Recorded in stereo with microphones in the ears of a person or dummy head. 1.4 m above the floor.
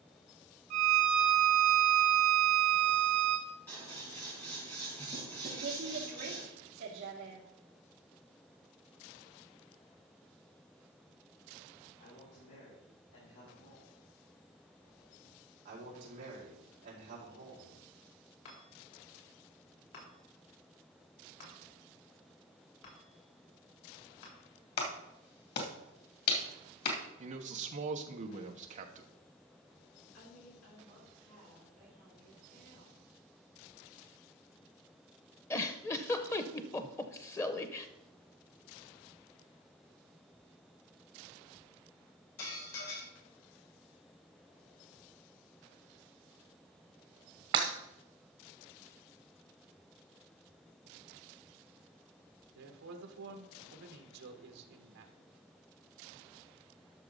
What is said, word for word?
Taking a drink, said Javert. I want to marry and have a home. I want to marry and have a home. He knows the smallest movement of his captain. I mean, I want to have a hundred cows. I know, silly. Therefore, the form of an angel is in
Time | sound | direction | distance
0.7 | a violin | 50° right (ahead or behind) | 1.9 m
3.7 | scissors | 10° left (ahead or behind) | 3.5 m
5.4 | a woman speaking | 50° right (ahead or behind) | 2.5 m
12.0 | a man speaking | 75° left (ahead or behind) | 4 m
15.7 | a man speaking | 40° right (ahead or behind) | 4 m
18.4 | a chime | 75° left (ahead or behind) | 4 m
24.8 | a clap | 60° left (ahead or behind) | 2.5 m
27.2 | a man speaking | 40° right (ahead or behind) | 1.1 m
30.1 | a woman speaking | 70° left (ahead or behind) | 4 m
35.5 | a giggle | 20° left (ahead or behind) | 0.8 m
42.4 | dishes clattering | 80° left | 4.5 m
47.5 | breaking glass | 25° right (ahead or behind) | 1.4 m
52.5 | a man speaking | 70° right (ahead or behind) | 1.5 m